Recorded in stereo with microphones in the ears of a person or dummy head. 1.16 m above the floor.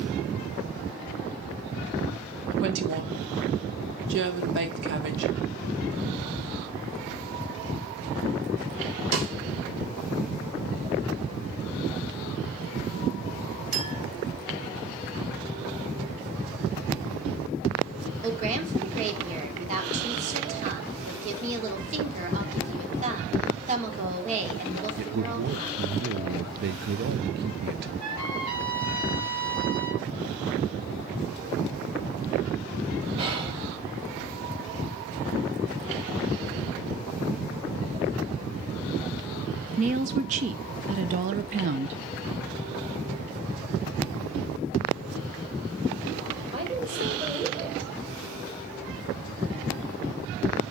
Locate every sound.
2.6 s a woman speaking: 70° right (ahead or behind), 2.0 m
9.1 s a snare drum: 85° right, 3 m
13.7 s a clink: 80° right, 2.5 m
18.2 s a woman speaking: 40° right (ahead or behind), 2.5 m
25.0 s a man speaking: 50° right (ahead or behind), 0.6 m
28.0 s a trumpet: 30° right (ahead or behind), 4.5 m
33.2 s whispering: 25° right (ahead or behind), 2.5 m
39.8 s a woman speaking: 40° right (ahead or behind), 0.7 m
46.5 s a woman speaking: 30° right (ahead or behind), 4 m